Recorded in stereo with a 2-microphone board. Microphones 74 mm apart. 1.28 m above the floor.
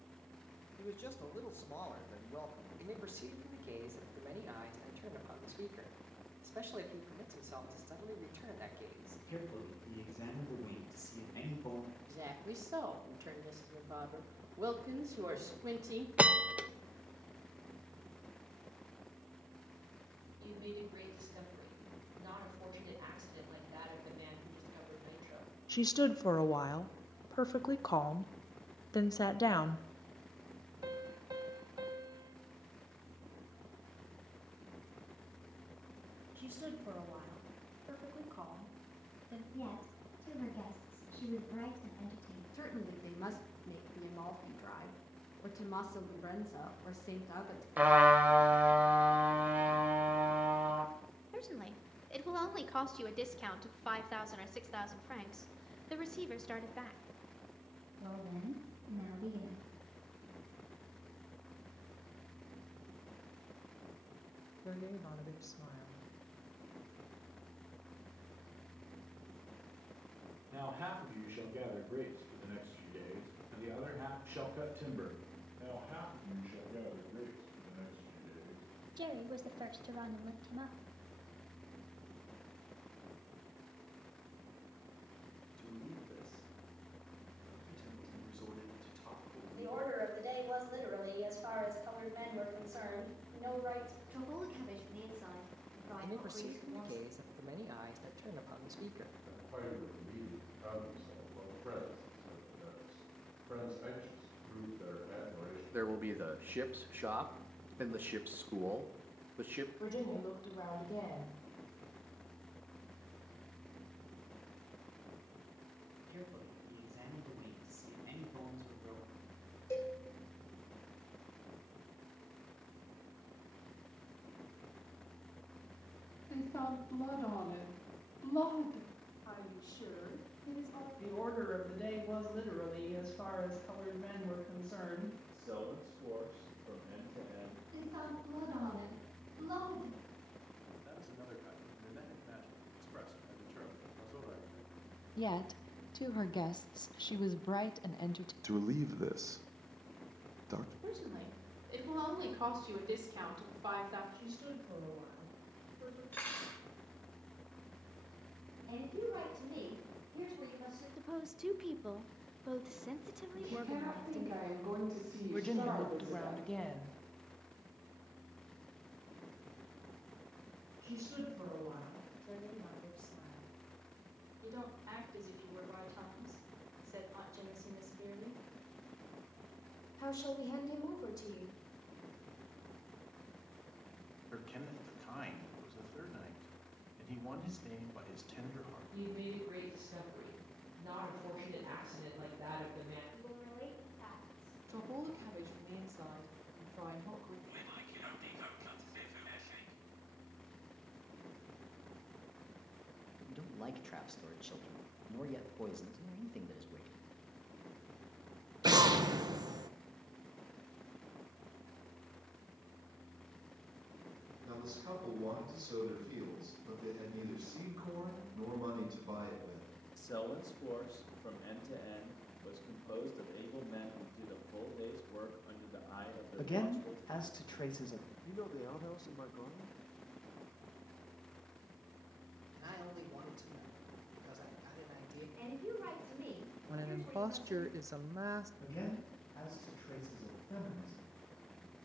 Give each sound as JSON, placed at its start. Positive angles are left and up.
{"t": 0.8, "sound": "a man speaking", "side_deg": 35, "distance_m": 1.2}
{"t": 2.8, "sound": "a man speaking", "side_deg": -35, "distance_m": 1.8}
{"t": 9.3, "sound": "a man speaking", "side_deg": 55, "distance_m": 4.0}
{"t": 12.0, "sound": "a woman speaking", "side_deg": -50, "distance_m": 2.0}
{"t": 16.2, "sound": "a bell", "side_deg": -20, "distance_m": 0.6}
{"t": 20.4, "sound": "a woman speaking", "side_deg": -80, "distance_m": 4.0}
{"t": 25.7, "sound": "a woman speaking", "side_deg": 60, "distance_m": 0.5}
{"t": 30.8, "sound": "a piano", "side_deg": -60, "distance_m": 0.7}
{"t": 36.4, "sound": "a woman speaking", "side_deg": -30, "distance_m": 1.8}
{"t": 39.5, "sound": "a woman speaking", "side_deg": 30, "distance_m": 7.5}
{"t": 42.5, "sound": "a woman speaking", "side_deg": 50, "distance_m": 1.3}
{"t": 47.8, "sound": "a trumpet", "side_deg": -25, "distance_m": 1.3}
{"t": 51.3, "sound": "a woman speaking", "side_deg": 5, "distance_m": 1.0}
{"t": 58.0, "sound": "a woman speaking", "side_deg": -85, "distance_m": 1.7}
{"t": 64.6, "sound": "a woman speaking", "side_deg": 50, "distance_m": 1.1}
{"t": 70.5, "sound": "a man speaking", "side_deg": -35, "distance_m": 3.0}
{"t": 75.6, "sound": "a man speaking", "side_deg": -30, "distance_m": 5.5}
{"t": 79.0, "sound": "a woman speaking", "side_deg": -75, "distance_m": 1.0}
{"t": 85.6, "sound": "a man speaking", "side_deg": 10, "distance_m": 5.0}
{"t": 89.5, "sound": "a woman speaking", "side_deg": -50, "distance_m": 4.5}
{"t": 94.1, "sound": "a woman speaking", "side_deg": -25, "distance_m": 2.5}
{"t": 96.0, "sound": "a man speaking", "side_deg": -55, "distance_m": 0.9}
{"t": 99.3, "sound": "a man speaking", "side_deg": -25, "distance_m": 4.5}
{"t": 105.7, "sound": "a man speaking", "side_deg": -30, "distance_m": 1.1}
{"t": 109.8, "sound": "a woman speaking", "side_deg": 85, "distance_m": 4.5}
{"t": 116.1, "sound": "a man speaking", "side_deg": -50, "distance_m": 4.0}
{"t": 119.7, "sound": "a cowbell", "side_deg": 40, "distance_m": 3.0}
{"t": 126.3, "sound": "a woman speaking", "side_deg": 45, "distance_m": 3.0}
{"t": 129.2, "sound": "a woman speaking", "side_deg": 75, "distance_m": 2.5}
{"t": 131.0, "sound": "a woman speaking", "side_deg": 15, "distance_m": 2.0}
{"t": 135.3, "sound": "a man speaking", "side_deg": -45, "distance_m": 1.8}
{"t": 137.7, "sound": "a woman speaking", "side_deg": -80, "distance_m": 8.5}
{"t": 140.8, "sound": "a man speaking", "side_deg": -5, "distance_m": 2.5}
{"t": 145.2, "sound": "a woman speaking", "side_deg": 85, "distance_m": 0.5}
{"t": 148.4, "sound": "a man speaking", "side_deg": -45, "distance_m": 0.8}
{"t": 150.8, "sound": "a woman speaking", "side_deg": -80, "distance_m": 2.5}
{"t": 154.1, "sound": "a woman speaking", "side_deg": -90, "distance_m": 5.5}
{"t": 156.1, "sound": "cutlery clinking", "side_deg": 30, "distance_m": 3.0}
{"t": 158.7, "sound": "a woman speaking", "side_deg": -90, "distance_m": 8.0}
{"t": 161.0, "sound": "a woman speaking", "side_deg": -5, "distance_m": 0.6}
{"t": 163.3, "sound": "a woman speaking", "side_deg": -75, "distance_m": 2.5}
{"t": 165.3, "sound": "a woman speaking", "side_deg": 15, "distance_m": 1.2}
{"t": 170.8, "sound": "a woman speaking", "side_deg": -50, "distance_m": 7.0}
{"t": 172.2, "sound": "a woman speaking", "side_deg": 15, "distance_m": 5.0}
{"t": 174.4, "sound": "a woman speaking", "side_deg": -50, "distance_m": 4.5}
{"t": 180.0, "sound": "a woman speaking", "side_deg": 65, "distance_m": 3.0}
{"t": 184.3, "sound": "a man speaking", "side_deg": 5, "distance_m": 2.0}
{"t": 188.9, "sound": "a woman speaking", "side_deg": -80, "distance_m": 5.5}
{"t": 193.1, "sound": "a woman speaking", "side_deg": 45, "distance_m": 3.5}
{"t": 194.7, "sound": "a woman speaking", "side_deg": -45, "distance_m": 2.0}
{"t": 197.5, "sound": "whispering", "side_deg": -50, "distance_m": 2.0}
{"t": 203.2, "sound": "a man speaking", "side_deg": 10, "distance_m": 1.3}
{"t": 208.6, "sound": "an explosion", "side_deg": -65, "distance_m": 0.6}
{"t": 214.4, "sound": "a man speaking", "side_deg": -85, "distance_m": 7.0}
{"t": 220.0, "sound": "a man speaking", "side_deg": 60, "distance_m": 1.8}
{"t": 226.4, "sound": "a man speaking", "side_deg": 90, "distance_m": 1.1}
{"t": 228.2, "sound": "a man speaking", "side_deg": 60, "distance_m": 0.9}
{"t": 232.6, "sound": "a man speaking", "side_deg": -80, "distance_m": 2.0}
{"t": 235.4, "sound": "a woman speaking", "side_deg": -30, "distance_m": 4.5}
{"t": 236.7, "sound": "a woman speaking", "side_deg": -50, "distance_m": 0.5}
{"t": 238.6, "sound": "a man speaking", "side_deg": 55, "distance_m": 5.0}